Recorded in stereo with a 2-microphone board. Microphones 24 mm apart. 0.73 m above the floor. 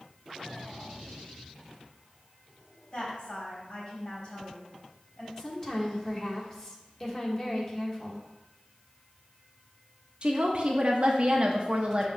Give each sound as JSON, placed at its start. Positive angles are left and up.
{"t": 2.9, "sound": "a woman speaking", "side_deg": 40, "distance_m": 3.5}
{"t": 5.4, "sound": "a woman speaking", "side_deg": 15, "distance_m": 1.7}
{"t": 10.2, "sound": "a woman speaking", "side_deg": -45, "distance_m": 0.8}